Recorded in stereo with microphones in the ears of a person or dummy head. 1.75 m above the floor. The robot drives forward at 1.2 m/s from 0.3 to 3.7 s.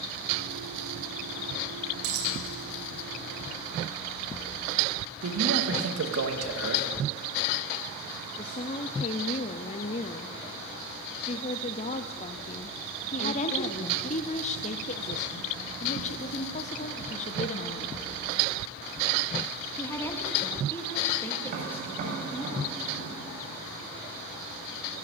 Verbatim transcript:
Did you ever think of going to Earth? The sound came nearer and nearer. She heard the dogs barking. He had entered in a feverish state of existence in which it was impossible he should live alone. He had entered in a feverish state of existence.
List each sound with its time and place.
2.0 s a dropped coin: 70° right (ahead or behind), 4 m
5.2 s a man speaking: 85° right, 2.5 m
8.4 s a woman speaking: 30° left (ahead or behind), 0.7 m
13.1 s a woman speaking: 40° left (ahead or behind), 1.2 m
19.8 s a woman speaking: 15° left (ahead or behind), 3 m
21.5 s tapping: 50° right (ahead or behind), 8 m